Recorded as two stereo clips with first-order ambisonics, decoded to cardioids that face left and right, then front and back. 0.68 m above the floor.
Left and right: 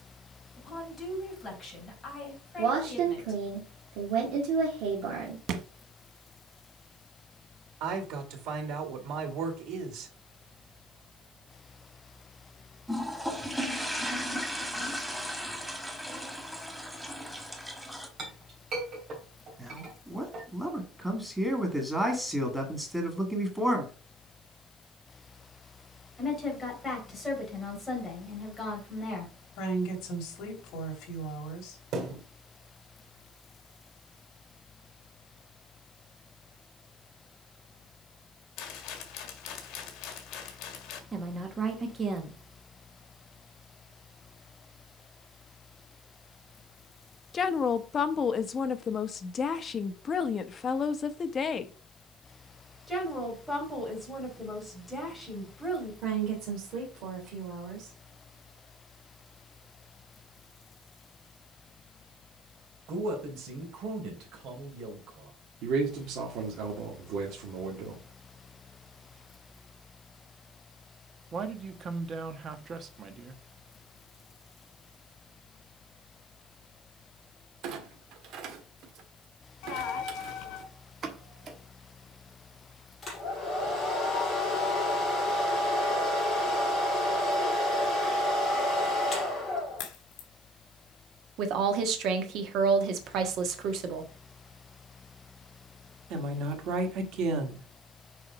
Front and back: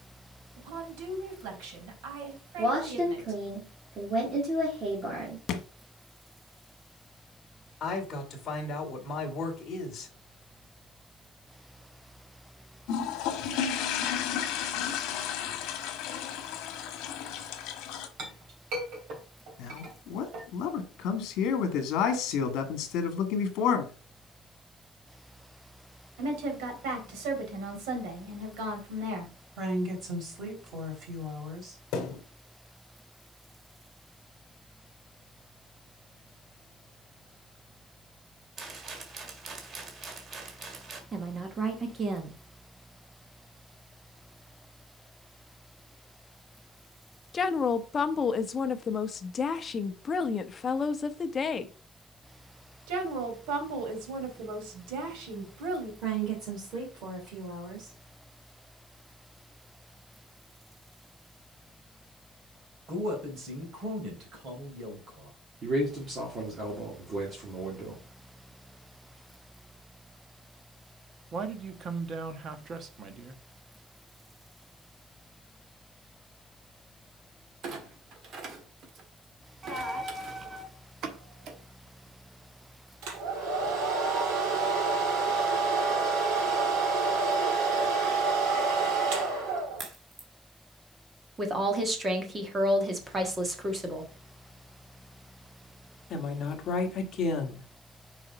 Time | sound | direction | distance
0.6 | a woman speaking | 170° left | 4.5 m
2.6 | a woman speaking | 115° right | 1.9 m
5.5 | a thud | 50° right | 0.9 m
7.8 | a man speaking | 70° right | 2.5 m
12.9 | a toilet flushing | straight ahead | 1.3 m
18.2 | a clink | 145° right | 2.5 m
19.6 | a man speaking | 10° right | 1.5 m
26.2 | a woman speaking | 170° left | 3.5 m
29.6 | a woman speaking | 130° left | 3 m
31.9 | a thud | 40° right | 1.7 m
38.6 | a rattle | 120° left | 1.8 m
41.1 | a woman speaking | 145° right | 1.0 m
47.3 | a woman speaking | 50° left | 0.6 m
52.9 | a woman speaking | straight behind | 3 m
56.0 | a woman speaking | 135° right | 2.5 m
62.9 | a man speaking | 130° right | 3 m
65.6 | a man speaking | 120° right | 1.9 m
71.3 | a man speaking | 135° right | 0.9 m
77.6 | a clunk | 130° right | 1.5 m
79.6 | a dropped coin | 110° left | 3.5 m
81.0 | a pop | 145° right | 1.3 m
83.0 | a hair dryer | 165° left | 4.5 m
89.8 | a crack | 120° left | 1.8 m
91.4 | a woman speaking | 110° right | 1.5 m
96.1 | a woman speaking | 60° right | 1.6 m